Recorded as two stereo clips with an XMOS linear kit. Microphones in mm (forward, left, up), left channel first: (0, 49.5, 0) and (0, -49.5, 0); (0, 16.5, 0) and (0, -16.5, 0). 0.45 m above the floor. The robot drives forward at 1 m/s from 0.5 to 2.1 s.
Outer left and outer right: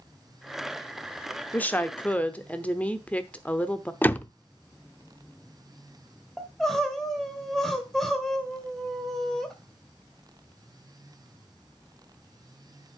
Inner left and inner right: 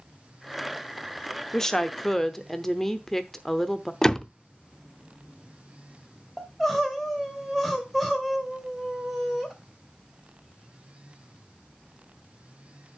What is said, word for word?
Wish I could. And Demi picked a little bu-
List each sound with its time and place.
1.5 s a woman speaking: 15° left (ahead or behind), 0.8 m
4.0 s a door slam: 20° left (ahead or behind), 0.5 m
6.4 s crying: 5° left (ahead or behind), 1.7 m